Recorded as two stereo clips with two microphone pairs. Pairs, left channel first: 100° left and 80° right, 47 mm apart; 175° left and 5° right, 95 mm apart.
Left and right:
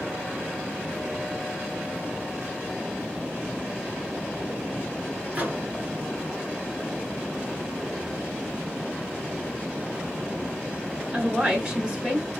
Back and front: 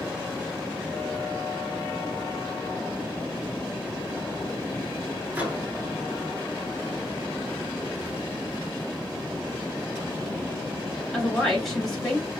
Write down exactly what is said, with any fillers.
As a wife, she was faithful.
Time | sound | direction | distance
5.3 | a microwave | 65° right | 1.2 m
11.1 | a woman speaking | 105° right | 1.2 m